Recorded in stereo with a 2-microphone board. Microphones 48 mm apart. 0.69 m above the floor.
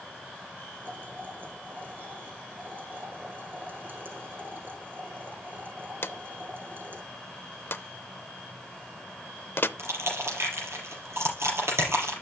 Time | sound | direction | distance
0.8 | boiling | 45° right (ahead or behind) | 3 m
6.0 | a drawer | 50° left (ahead or behind) | 0.5 m
9.8 | crushing | 70° right (ahead or behind) | 5 m